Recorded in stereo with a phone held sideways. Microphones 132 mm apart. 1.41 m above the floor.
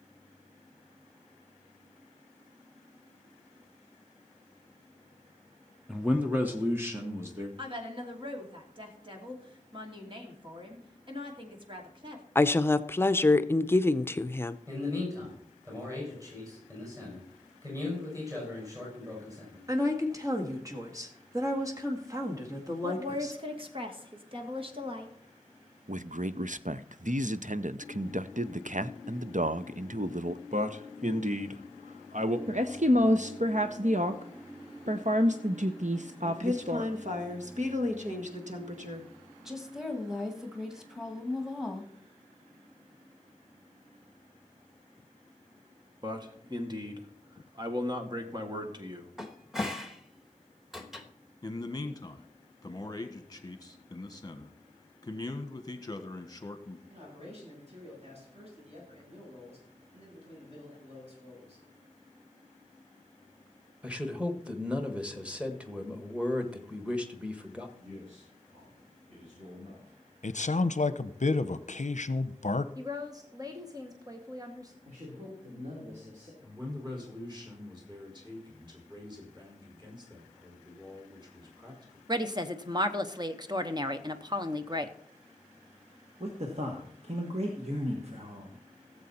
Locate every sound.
5.9 s a man speaking: 5° right (ahead or behind), 0.7 m; by 7.5 s 20° right (ahead or behind), 1.8 m
7.6 s a woman speaking: 40° right (ahead or behind), 2.5 m
12.3 s a woman speaking: 20° left (ahead or behind), 0.6 m
14.7 s a man speaking: 25° right (ahead or behind), 6 m
19.7 s a woman speaking: 25° right (ahead or behind), 2.0 m
22.8 s a woman speaking: 40° right (ahead or behind), 1.8 m
25.9 s a man speaking: 70° right (ahead or behind), 0.5 m
30.5 s a man speaking: 65° right (ahead or behind), 0.9 m
32.5 s a woman speaking: 65° right (ahead or behind), 0.6 m
36.3 s a woman speaking: 65° right (ahead or behind), 1.8 m
39.5 s a woman speaking: 5° right (ahead or behind), 1.9 m
46.0 s a man speaking: 35° right (ahead or behind), 1.6 m
49.2 s a cupboard door: centre (ahead or behind), 1.2 m
51.4 s a man speaking: 30° left (ahead or behind), 1.5 m
56.9 s a man speaking: 55° right (ahead or behind), 8 m
63.8 s a man speaking: 10° right (ahead or behind), 1.5 m
67.8 s a man speaking: 45° right (ahead or behind), 7.5 m
70.2 s a man speaking: 65° left (ahead or behind), 0.7 m
72.8 s a woman speaking: 30° right (ahead or behind), 1.0 m
74.8 s a man speaking: 60° right (ahead or behind), 3.5 m
76.4 s a man speaking: 30° right (ahead or behind), 5 m
82.1 s a woman speaking: 30° right (ahead or behind), 0.9 m
86.2 s a man speaking: 50° right (ahead or behind), 1.5 m